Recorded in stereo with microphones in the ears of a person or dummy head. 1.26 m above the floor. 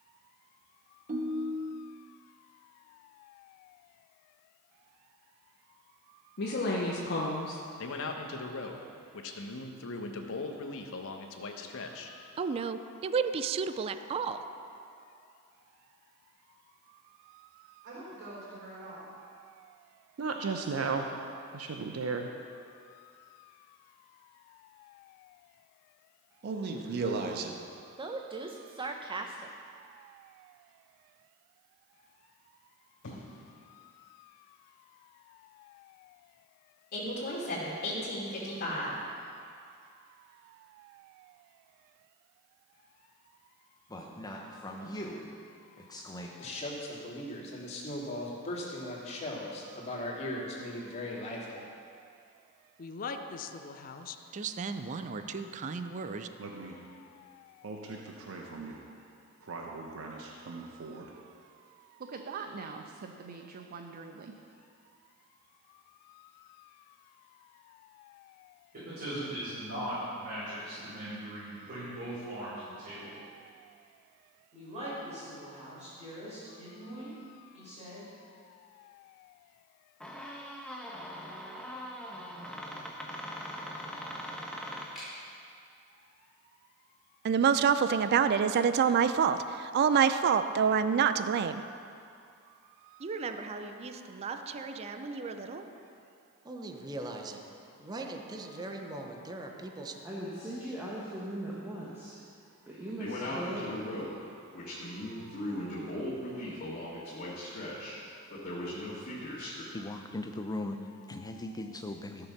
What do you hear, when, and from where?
1.1 s a ringtone: 45° right (ahead or behind), 1.2 m
6.4 s a woman speaking: 60° left (ahead or behind), 1.2 m
7.8 s a man speaking: 80° left, 1.1 m
12.4 s a woman speaking: 35° right (ahead or behind), 0.5 m
17.8 s a woman speaking: 70° right (ahead or behind), 4 m
20.2 s a woman speaking: 75° right (ahead or behind), 0.8 m
26.4 s a man speaking: 60° right (ahead or behind), 1.3 m
28.0 s a woman speaking: 20° right (ahead or behind), 0.8 m
33.0 s an explosion: 70° left (ahead or behind), 2.5 m
36.9 s a woman speaking: 60° left (ahead or behind), 3 m
43.9 s a man speaking: 20° left (ahead or behind), 1.2 m
46.4 s a man speaking: 40° left (ahead or behind), 3 m
52.8 s a woman speaking: 45° left (ahead or behind), 0.7 m
54.3 s a man speaking: 40° right (ahead or behind), 0.5 m
56.4 s a man speaking: 75° right (ahead or behind), 1.2 m
62.0 s a woman speaking: 45° right (ahead or behind), 0.8 m
68.7 s a man speaking: 45° right (ahead or behind), 5 m
74.5 s a woman speaking: 30° right (ahead or behind), 5 m
80.0 s a squeak: 5° left (ahead or behind), 1.0 m
85.0 s a finger snap: centre (ahead or behind), 4.5 m
87.2 s a woman speaking: 60° right (ahead or behind), 0.5 m
93.0 s a woman speaking: 35° right (ahead or behind), 0.7 m
96.5 s a man speaking: 25° right (ahead or behind), 1.1 m
100.0 s a woman speaking: 10° right (ahead or behind), 1.3 m
103.0 s a man speaking: 45° left (ahead or behind), 2 m
109.7 s a man speaking: 20° left (ahead or behind), 0.6 m